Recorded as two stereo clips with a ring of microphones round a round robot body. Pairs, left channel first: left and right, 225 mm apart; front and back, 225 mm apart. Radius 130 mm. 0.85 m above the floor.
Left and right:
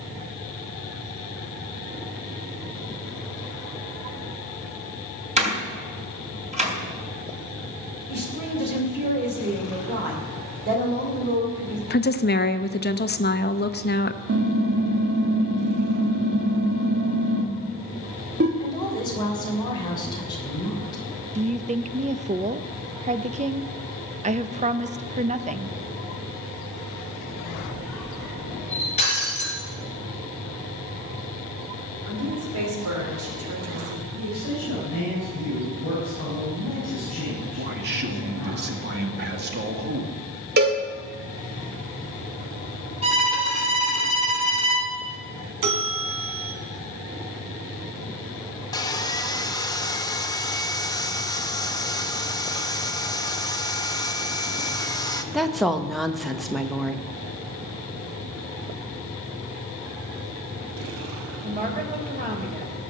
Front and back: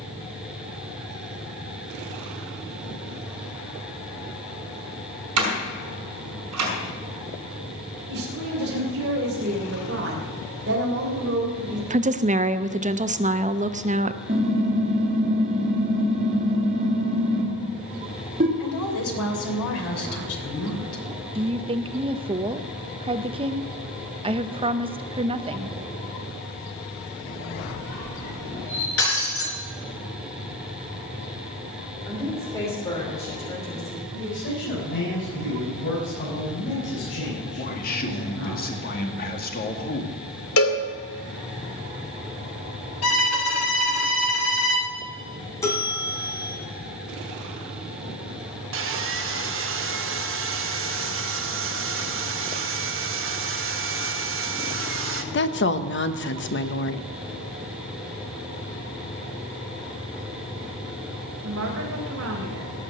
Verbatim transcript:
Princess Mary, with a gentle smile, looked now at... And all this while Sir Marhaus touched them not. Do you think me a fool? Cried the king. I have promised for nothing. Amene's face burned as she turned to see. The extension of man to you works on a momentous change. Why show me this if I am past all hope? That's all nonsense, my lord. Margaret looked around again.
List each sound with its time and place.
5.4 s a door slam: 150° right, 5.5 m
8.1 s a woman speaking: 135° right, 3 m
11.9 s a woman speaking: 125° left, 0.9 m
14.3 s typing on a keyboard: 130° right, 2.5 m
18.6 s a woman speaking: 15° left, 3 m
21.4 s a woman speaking: 130° right, 0.7 m
27.4 s a squeak: 5° left, 8 m
29.0 s breaking glass: 25° left, 4.5 m
32.0 s a woman speaking: 80° right, 3 m
34.1 s a man speaking: 35° left, 7 m
37.6 s a man speaking: 50° right, 2 m
40.6 s a cowbell: 35° right, 2.0 m
43.0 s a violin: 20° right, 2.5 m
45.6 s a bell: 80° right, 2.5 m
48.7 s sawing: 165° left, 1.1 m
55.3 s a woman speaking: straight ahead, 1.0 m
61.4 s a woman speaking: 140° right, 4 m